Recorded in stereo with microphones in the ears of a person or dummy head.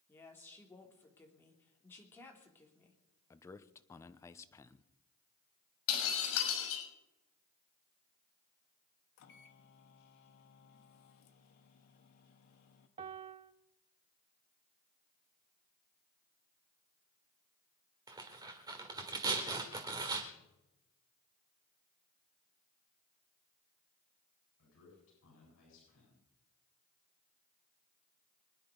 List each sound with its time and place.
0.1 s a woman speaking: 10° left (ahead or behind), 3.5 m
3.3 s a man speaking: 15° left (ahead or behind), 0.9 m
5.9 s breaking glass: 75° left (ahead or behind), 6 m
9.2 s a microwave: 50° left (ahead or behind), 1.3 m
13.0 s a piano: 30° right (ahead or behind), 0.6 m
18.1 s tearing paper: 25° right (ahead or behind), 1.6 m
24.6 s a man speaking: 70° left (ahead or behind), 9 m